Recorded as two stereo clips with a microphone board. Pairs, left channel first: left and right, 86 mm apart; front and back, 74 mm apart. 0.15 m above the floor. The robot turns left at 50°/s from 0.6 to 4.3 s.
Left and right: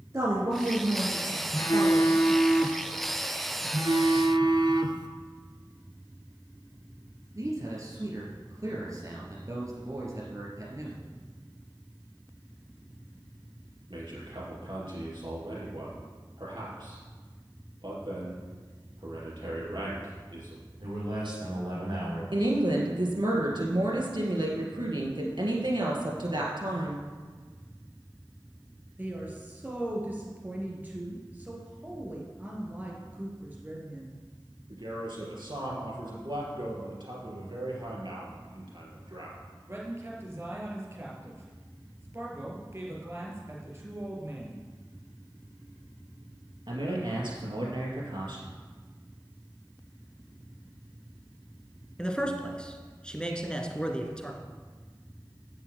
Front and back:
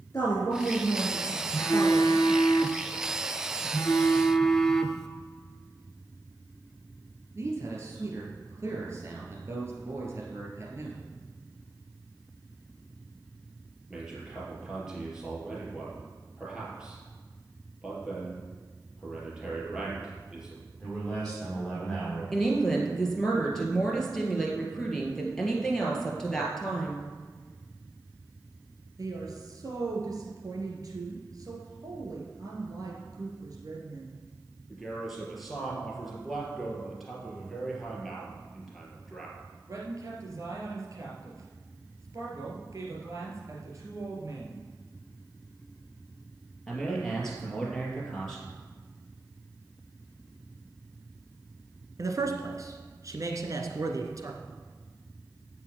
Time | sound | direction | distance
0.1 | a woman speaking | 40° right | 2 m
1.5 | a phone buzzing | 55° left | 0.9 m
7.3 | a man speaking | 135° right | 2.5 m
13.9 | a man speaking | 100° right | 4 m
20.8 | a man speaking | 80° right | 6 m
22.3 | a woman speaking | 85° right | 2.5 m
29.0 | a woman speaking | 155° right | 2.5 m
34.7 | a man speaking | 90° right | 3.5 m
39.7 | a man speaking | 145° right | 3 m
46.7 | a man speaking | 80° right | 3.5 m
52.0 | a man speaking | 165° left | 1.7 m